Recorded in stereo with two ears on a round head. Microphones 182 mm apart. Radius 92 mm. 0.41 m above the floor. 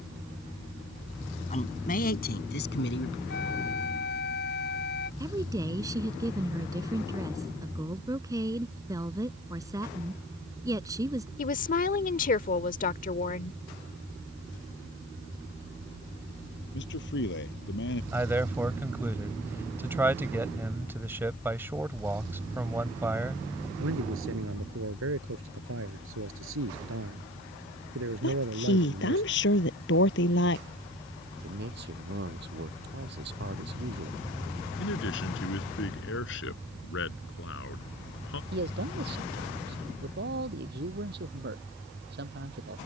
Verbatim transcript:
On May eighteenth, this committee report. Every day she had given her a different dress, a gold brocade, velvet, or satin, yet she was... He was smiling and cheerful, was Doctor Warren. Mister Freeley, the man... I therefore concluded to try to get him to the ship by short walks from one fire. Wendy was sitting on the floor very close to the fire so as to seize with arm. For there was no other light. Keith, I'm sure that Dorothy liked... It makes your lungs work twice as hard as usual. In addition to his big airship, Red Cloud. Huh? He has done this sometimes, with all the exuberance of mirth, sometimes with a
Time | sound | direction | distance
1.5 | a man speaking | 35° left (ahead or behind) | ?
3.3 | a flute | 50° left (ahead or behind) | ?
5.2 | a woman speaking | 20° right (ahead or behind) | ?
11.4 | a woman speaking | 40° left (ahead or behind) | ?
16.7 | a man speaking | 65° left (ahead or behind) | ?
18.1 | a man speaking | 10° right (ahead or behind) | ?
23.8 | a man speaking | 75° right (ahead or behind) | ?
28.2 | a woman speaking | 60° left (ahead or behind) | ?
31.4 | a man speaking | 55° right (ahead or behind) | ?
34.8 | a man speaking | 70° left (ahead or behind) | ?
38.5 | a man speaking | 50° right (ahead or behind) | ?